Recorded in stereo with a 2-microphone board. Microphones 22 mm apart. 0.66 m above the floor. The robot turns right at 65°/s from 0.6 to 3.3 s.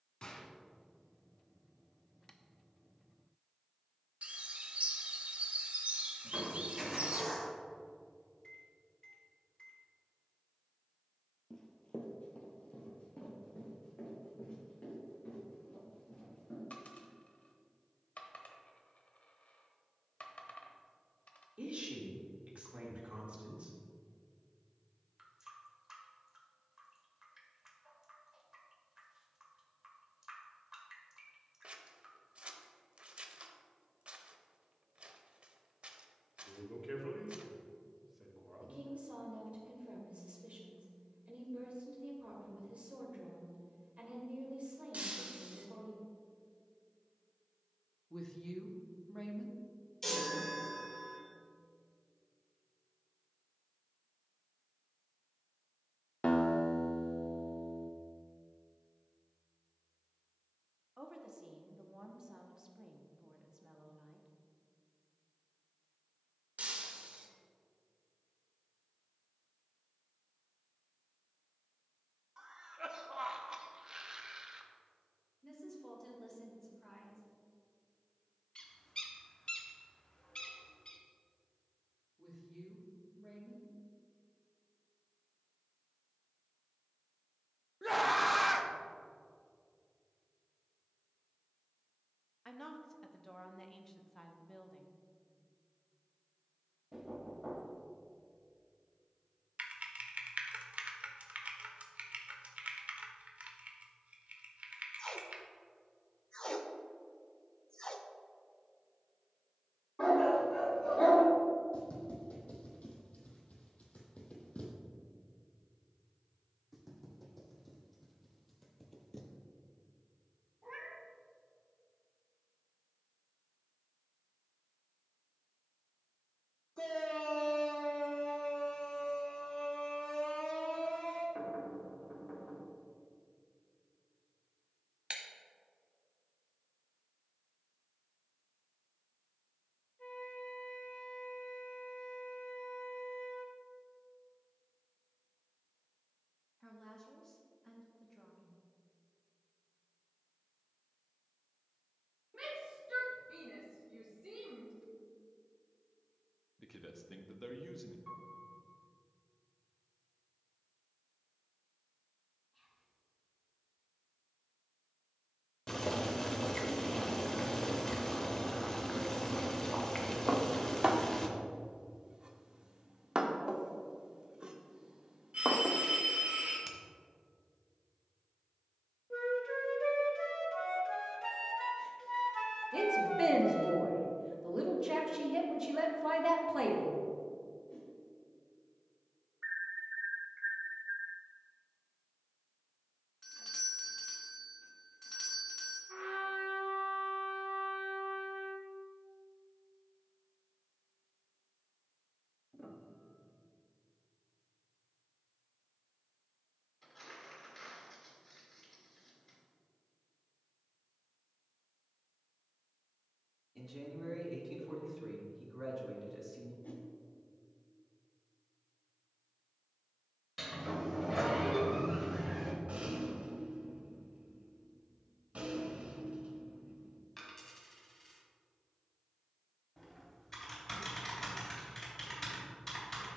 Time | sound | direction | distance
0.2 | a gunshot | 40° left (ahead or behind) | 1.3 m
2.3 | tapping | 25° left (ahead or behind) | 0.5 m
4.2 | a bird | 65° right (ahead or behind) | 0.6 m
6.2 | crushing | 5° left (ahead or behind) | 3 m
8.4 | a microwave | 40° left (ahead or behind) | 1.0 m
11.5 | running footsteps | 15° left (ahead or behind) | 0.9 m
16.7 | a dropped coin | 75° left (ahead or behind) | 0.8 m
21.6 | a woman speaking | 65° right (ahead or behind) | 1.8 m
25.2 | a running tap | 25° right (ahead or behind) | 1.4 m
31.6 | scissors | 60° right (ahead or behind) | 0.7 m
36.5 | a man speaking | 10° right (ahead or behind) | 1.4 m
38.6 | a woman speaking | 70° right (ahead or behind) | 2 m
44.9 | breaking glass | 75° right (ahead or behind) | 1.2 m
48.1 | a woman speaking | 25° left (ahead or behind) | 0.9 m
50.0 | a chime | 20° left (ahead or behind) | 2 m
56.2 | a guitar | 55° left (ahead or behind) | 0.6 m
61.0 | a woman speaking | 30° right (ahead or behind) | 0.9 m
66.6 | breaking glass | 85° right | 0.9 m
72.4 | a cough | 25° right (ahead or behind) | 0.6 m
75.4 | a woman speaking | 15° left (ahead or behind) | 2 m
78.5 | a bird | 45° left (ahead or behind) | 1.0 m
82.2 | a woman speaking | centre (ahead or behind) | 1.6 m
87.8 | a scream | centre (ahead or behind) | 0.6 m
92.5 | a woman speaking | 20° left (ahead or behind) | 0.6 m
96.9 | knocking | 15° right (ahead or behind) | 0.6 m
99.6 | typing on a keyboard | 80° right | 0.8 m
105.0 | tape being pulled | 35° left (ahead or behind) | 0.5 m
110.0 | a dog barking | 40° left (ahead or behind) | 3 m
111.7 | footsteps | 55° left (ahead or behind) | 2 m
116.7 | footsteps | centre (ahead or behind) | 2 m
120.6 | a cat meowing | 35° right (ahead or behind) | 1.0 m
126.8 | a shout | 45° left (ahead or behind) | 0.8 m
131.3 | knocking | 25° right (ahead or behind) | 2.5 m
135.1 | breaking glass | 55° right (ahead or behind) | 1.0 m
140.0 | a flute | 75° left (ahead or behind) | 1.4 m
146.6 | a woman speaking | 25° left (ahead or behind) | 1.0 m
152.3 | a shout | 55° right (ahead or behind) | 1.6 m
154.8 | a cowbell | 35° right (ahead or behind) | 0.6 m
156.6 | a man speaking | 10° left (ahead or behind) | 0.7 m
158.1 | a piano | 30° right (ahead or behind) | 1.5 m
162.5 | whispering | 5° left (ahead or behind) | 1.8 m
165.7 | boiling | 20° left (ahead or behind) | 0.9 m
170.3 | dishes clattering | 35° right (ahead or behind) | 0.8 m
175.3 | a phone ringing | 65° right (ahead or behind) | 2.5 m
176.7 | a finger snap | 20° right (ahead or behind) | 0.9 m
179.1 | a flute | 30° left (ahead or behind) | 1.2 m
182.7 | a woman speaking | 25° right (ahead or behind) | 1.5 m
187.7 | a whoosh | 55° left (ahead or behind) | 2.5 m
189.4 | an alarm | 35° right (ahead or behind) | 2.0 m
193.2 | a doorbell | 20° left (ahead or behind) | 1.3 m
195.9 | a trumpet | 60° right (ahead or behind) | 2.5 m
202.5 | a piano | 15° left (ahead or behind) | 0.6 m
206.8 | crumpling | 15° left (ahead or behind) | 2.5 m
213.6 | a man speaking | 5° right (ahead or behind) | 1.9 m
216.6 | a whoosh | 80° left | 0.9 m
220.4 | a sliding door | 10° right (ahead or behind) | 1.9 m
222.7 | a rattle | 60° right (ahead or behind) | 1.1 m
227.2 | a dropped coin | 15° left (ahead or behind) | 2.0 m
229.8 | typing on a keyboard | 15° left (ahead or behind) | 3 m